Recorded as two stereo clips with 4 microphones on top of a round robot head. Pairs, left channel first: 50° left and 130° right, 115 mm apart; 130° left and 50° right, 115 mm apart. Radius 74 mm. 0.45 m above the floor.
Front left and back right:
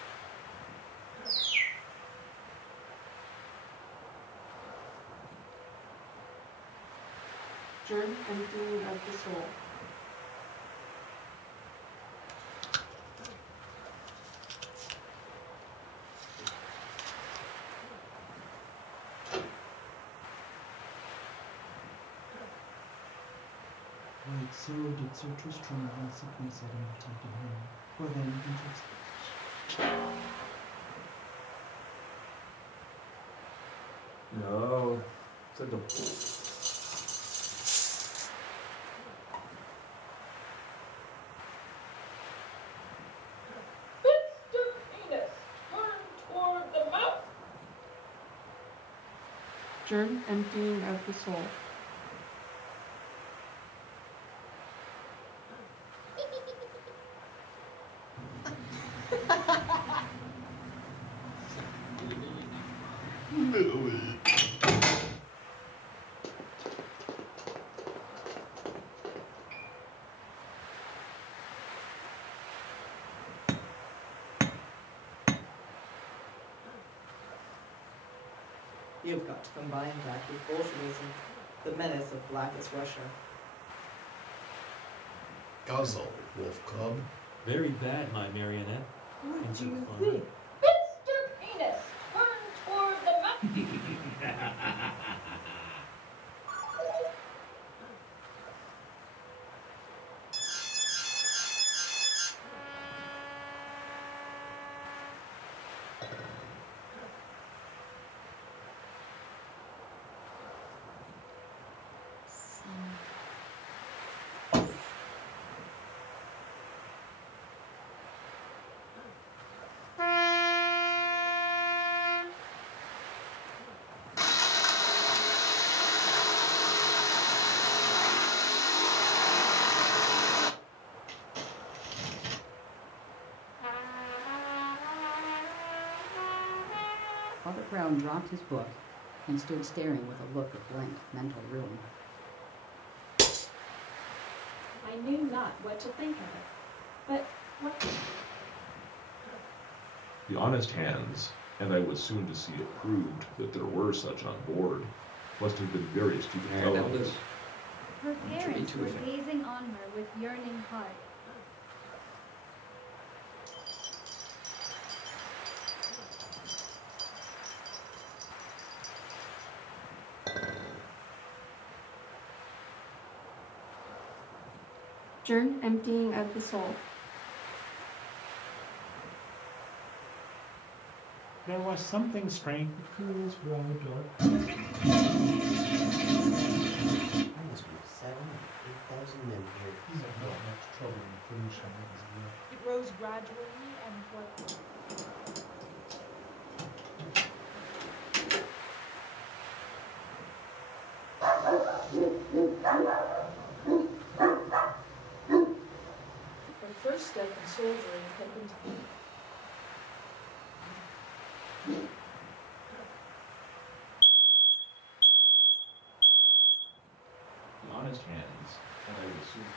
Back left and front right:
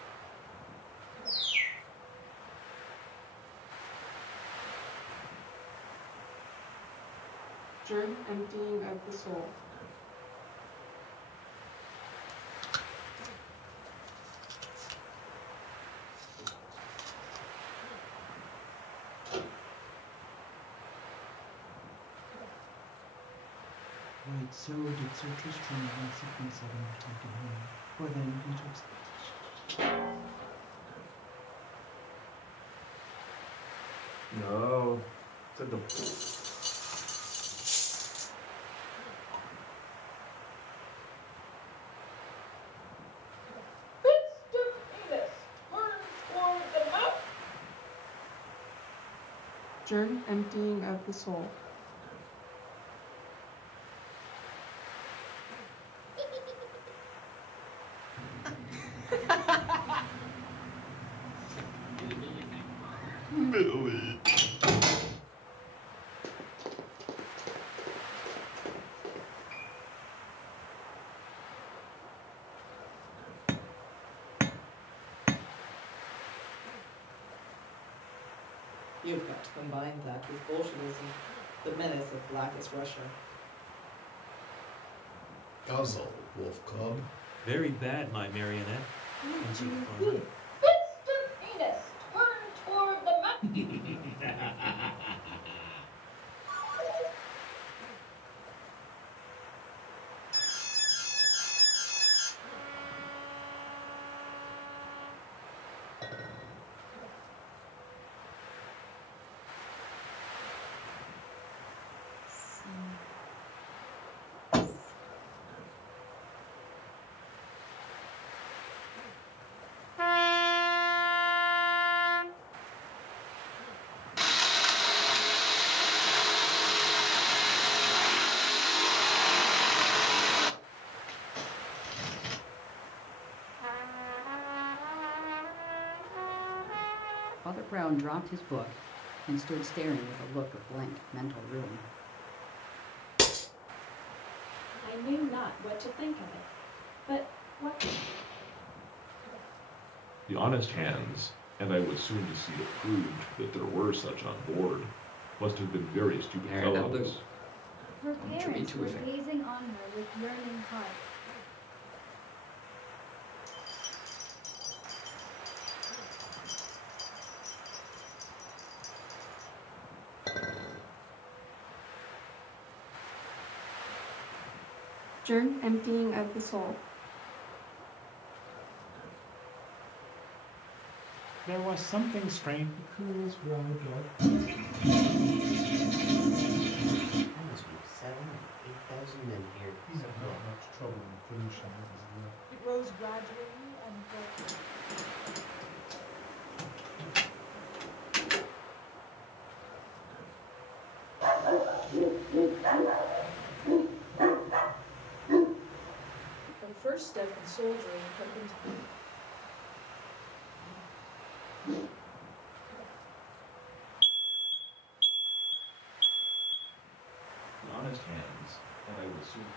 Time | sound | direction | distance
1.2 | a bird | 130° right | 1.4 m
7.8 | a woman speaking | 5° right | 1.6 m
12.3 | chewing | 110° right | 0.5 m
19.2 | a microwave | 50° right | 1.2 m
24.2 | a woman speaking | 30° left | 1.1 m
28.9 | footsteps | 5° left | 1.9 m
34.3 | a man speaking | 60° left | 1.2 m
35.9 | a dropped coin | 150° right | 2.5 m
39.3 | a pop | 15° right | 0.8 m
44.0 | a shout | 75° left | 1.6 m
49.9 | a woman speaking | 165° left | 0.8 m
56.2 | a giggle | 90° right | 0.6 m
58.2 | laughter | 30° left | 1.0 m
64.2 | a door slam | 25° right | 0.9 m
66.2 | running footsteps | 20° left | 0.7 m
69.5 | a piano | 150° right | 2 m
73.5 | hammering | 95° right | 0.5 m
79.0 | a woman speaking | 65° right | 1.7 m
85.7 | a man speaking | 145° left | 1.3 m
87.4 | a man speaking | 50° left | 1.0 m
89.2 | a woman speaking | 110° left | 1.4 m
90.6 | a shout | 100° right | 3 m
93.4 | laughter | 105° left | 1.0 m
96.5 | a ringtone | 85° right | 1.4 m
100.3 | an alarm | 145° left | 1.8 m
102.4 | a trumpet | 40° right | 1.3 m
106.0 | a clink | straight ahead | 2 m
112.3 | whispering | 165° right | 1.5 m
114.5 | a door slam | 150° right | 3 m
120.0 | a trumpet | 60° left | 0.9 m
124.2 | sawing | 35° left | 0.7 m
131.1 | crumpling | 150° right | 1.6 m
133.6 | a trumpet | 5° left | 0.6 m
137.4 | a man speaking | 150° right | 0.8 m
143.2 | breaking glass | 150° right | 2 m
144.8 | a woman speaking | 165° right | 1.6 m
147.8 | an explosion | 165° left | 0.5 m
150.3 | a man speaking | 10° left | 1.2 m
156.5 | a man speaking | 135° right | 1.6 m
158.0 | a woman speaking | 60° right | 0.9 m
163.5 | keys jangling | 170° right | 1.1 m
170.3 | a clink | straight behind | 1.0 m
175.2 | a woman speaking | 5° right | 1.0 m
181.5 | a man speaking | 10° left | 0.7 m
182.8 | a woman speaking | 105° right | 3.5 m
184.2 | a toilet flushing | 50° right | 1.7 m
187.3 | a man speaking | 130° right | 2.5 m
189.9 | a man speaking | 165° right | 2 m
192.5 | a woman speaking | 130° left | 0.9 m
194.4 | typing on a keyboard | 135° right | 2.0 m
201.2 | a dog barking | 75° right | 0.8 m
206.6 | a woman speaking | straight ahead | 2.5 m
208.6 | a whoosh | 105° right | 2.5 m
214.0 | a fire alarm | 15° left | 2.5 m
217.6 | a man speaking | 125° right | 1.8 m